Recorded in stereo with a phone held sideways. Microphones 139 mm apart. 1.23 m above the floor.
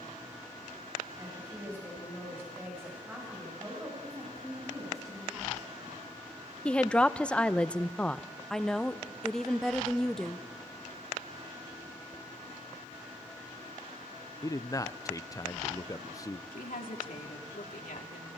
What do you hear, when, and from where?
1.2 s a woman speaking: 15° right (ahead or behind), 5.5 m
4.0 s a woman speaking: 25° right (ahead or behind), 7.5 m
6.7 s a woman speaking: 10° left (ahead or behind), 0.6 m
8.5 s a woman speaking: 5° left (ahead or behind), 0.7 m
14.4 s a man speaking: 25° left (ahead or behind), 0.5 m
16.5 s a woman speaking: 85° left, 3 m